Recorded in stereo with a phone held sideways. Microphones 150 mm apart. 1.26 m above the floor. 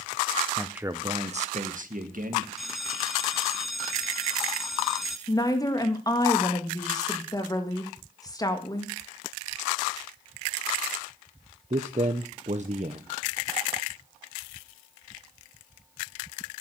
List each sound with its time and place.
0.6 s a man speaking: 10° left (ahead or behind), 0.5 m; by 2.5 s 70° right (ahead or behind), 2.0 m
2.6 s a bell: centre (ahead or behind), 1.5 m
5.3 s a woman speaking: 25° left (ahead or behind), 1.9 m
11.7 s a man speaking: 50° right (ahead or behind), 0.9 m